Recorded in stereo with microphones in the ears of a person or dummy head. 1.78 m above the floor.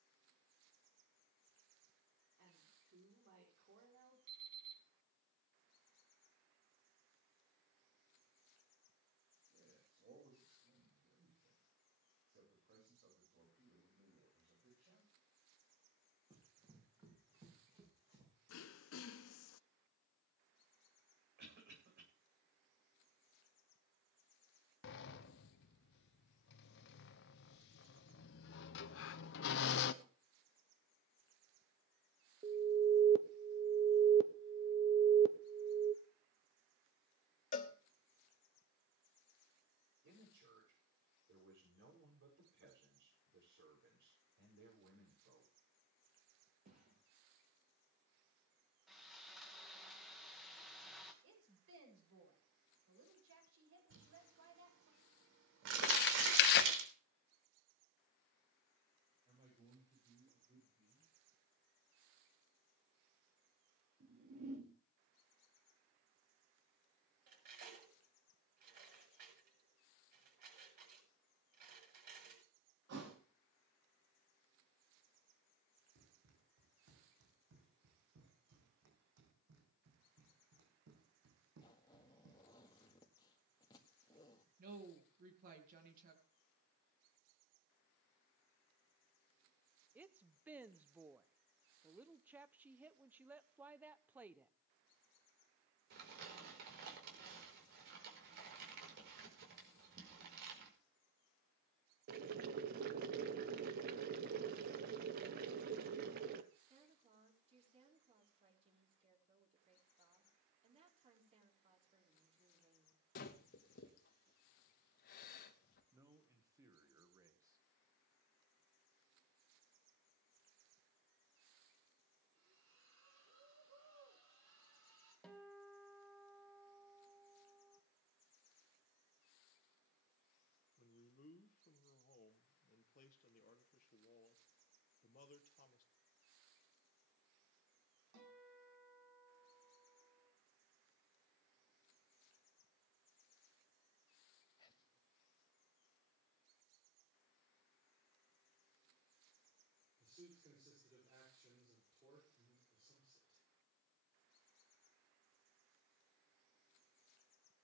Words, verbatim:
And two by Cornell. Yeah, all was the same, everything. Except the presence of the torpedo in the waters of the channel. In the church, there was no one but the peasants, the servants, and their womenfolk. It's Ben's boy. The little chap she hit when she let him fly that plane. Am I going to do a good deed? No, replied Johnny Chuck. It's Ben's boy. The little chap she hit when she let fly that plate at. Santa Claus, dear Santa Claus, cried Jimmy Scarecrow with a great sob. And that time Santa Claus heard him and turned rein. No inferior race. When removed from her home and placed on the artificial wall, the mother Thomas The suit consisted of actions of tort and assumpsit.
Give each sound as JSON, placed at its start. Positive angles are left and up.
{"t": 2.4, "sound": "a woman speaking", "side_deg": -65, "distance_m": 4.0}
{"t": 4.3, "sound": "an alarm clock", "side_deg": -80, "distance_m": 6.5}
{"t": 9.5, "sound": "a man speaking", "side_deg": -55, "distance_m": 7.0}
{"t": 16.3, "sound": "running footsteps", "side_deg": -20, "distance_m": 6.0}
{"t": 18.5, "sound": "throat clearing", "side_deg": 80, "distance_m": 0.5}
{"t": 21.4, "sound": "a cough", "side_deg": -55, "distance_m": 8.5}
{"t": 24.8, "sound": "a sliding door", "side_deg": 65, "distance_m": 0.8}
{"t": 28.9, "sound": "a gasp", "side_deg": 70, "distance_m": 0.7}
{"t": 32.4, "sound": "an alarm", "side_deg": -30, "distance_m": 0.6}
{"t": 37.5, "sound": "a cowbell", "side_deg": 45, "distance_m": 0.9}
{"t": 40.0, "sound": "a man speaking", "side_deg": -75, "distance_m": 7.0}
{"t": 46.6, "sound": "a thud", "side_deg": -45, "distance_m": 6.5}
{"t": 48.9, "sound": "sawing", "side_deg": 0, "distance_m": 2.0}
{"t": 51.2, "sound": "a woman speaking", "side_deg": -80, "distance_m": 8.5}
{"t": 53.9, "sound": "crumpling", "side_deg": -65, "distance_m": 3.5}
{"t": 55.8, "sound": "tearing paper", "side_deg": 60, "distance_m": 1.3}
{"t": 59.2, "sound": "a man speaking", "side_deg": -30, "distance_m": 8.5}
{"t": 64.0, "sound": "a whoosh", "side_deg": -45, "distance_m": 2.0}
{"t": 67.3, "sound": "cutlery clinking", "side_deg": -50, "distance_m": 7.5}
{"t": 72.9, "sound": "a thud", "side_deg": -60, "distance_m": 6.0}
{"t": 76.0, "sound": "running footsteps", "side_deg": -60, "distance_m": 5.5}
{"t": 81.6, "sound": "a zipper", "side_deg": 25, "distance_m": 1.8}
{"t": 84.6, "sound": "a woman speaking", "side_deg": -50, "distance_m": 3.0}
{"t": 90.0, "sound": "a woman speaking", "side_deg": -10, "distance_m": 0.9}
{"t": 95.9, "sound": "crumpling", "side_deg": -60, "distance_m": 5.0}
{"t": 102.1, "sound": "boiling", "side_deg": -55, "distance_m": 1.1}
{"t": 106.7, "sound": "a woman speaking", "side_deg": -35, "distance_m": 4.5}
{"t": 113.2, "sound": "breathing", "side_deg": 55, "distance_m": 1.5}
{"t": 115.9, "sound": "a man speaking", "side_deg": -20, "distance_m": 2.0}
{"t": 122.3, "sound": "a splash", "side_deg": -85, "distance_m": 9.0}
{"t": 125.2, "sound": "a guitar", "side_deg": 5, "distance_m": 1.3}
{"t": 130.8, "sound": "a man speaking", "side_deg": 50, "distance_m": 1.2}
{"t": 138.1, "sound": "a guitar", "side_deg": -80, "distance_m": 9.0}
{"t": 144.6, "sound": "whispering", "side_deg": 25, "distance_m": 0.5}
{"t": 150.0, "sound": "a man speaking", "side_deg": -25, "distance_m": 7.0}